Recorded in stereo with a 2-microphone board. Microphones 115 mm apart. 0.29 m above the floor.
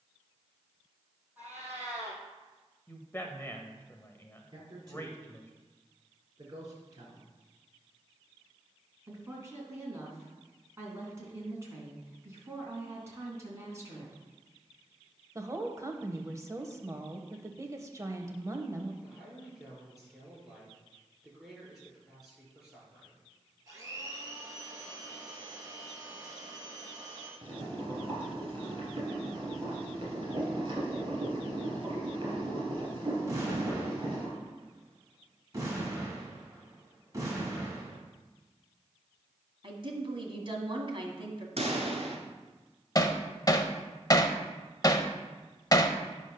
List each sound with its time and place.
1.4 s a cat meowing: 15° right (ahead or behind), 3.5 m
2.9 s a man speaking: 20° left (ahead or behind), 1.0 m
4.5 s a man speaking: 35° right (ahead or behind), 3.5 m
9.1 s a woman speaking: 25° right (ahead or behind), 3 m
15.3 s a woman speaking: 30° right (ahead or behind), 1.0 m
19.0 s a man speaking: centre (ahead or behind), 4.5 m
23.7 s a blender: 30° right (ahead or behind), 2.5 m
27.4 s boiling: 45° right (ahead or behind), 4 m
33.3 s an explosion: 30° right (ahead or behind), 3 m
39.6 s a woman speaking: 50° right (ahead or behind), 1.8 m
41.6 s a pop: 60° right (ahead or behind), 1.7 m
43.0 s hammering: 35° left (ahead or behind), 0.6 m